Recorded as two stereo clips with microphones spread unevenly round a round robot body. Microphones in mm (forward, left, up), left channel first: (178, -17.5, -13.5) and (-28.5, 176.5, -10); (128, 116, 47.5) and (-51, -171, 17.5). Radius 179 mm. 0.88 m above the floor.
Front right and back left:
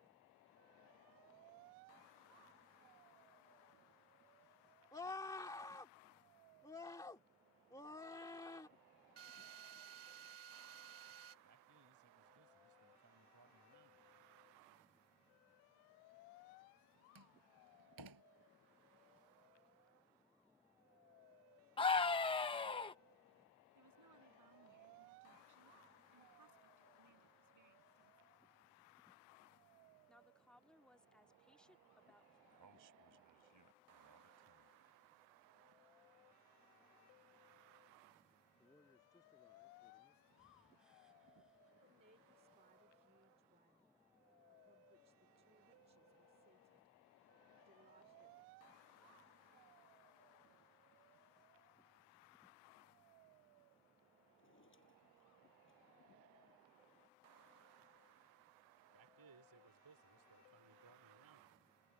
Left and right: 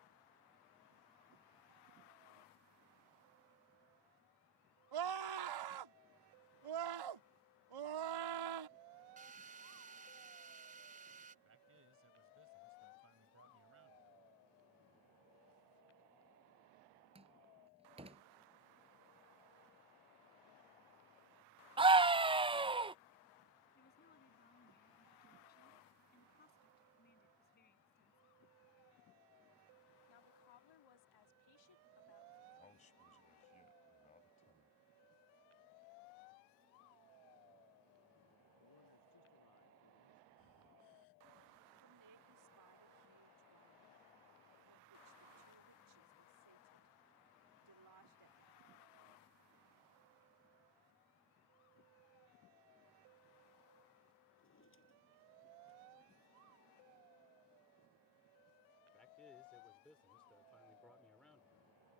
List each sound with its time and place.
4.9 s a scream: 125° right
9.2 s a drill: 170° left
11.4 s a man speaking: straight behind
17.1 s a door slam: 160° left
21.8 s a scream: 85° right
23.8 s a woman speaking: 125° left
30.1 s a woman speaking: 45° left
32.5 s a man speaking: 130° left
38.6 s a man speaking: 35° left
40.4 s breathing: 50° left
41.8 s a woman speaking: 155° right
54.3 s a drawer: 5° left
58.9 s a man speaking: 145° left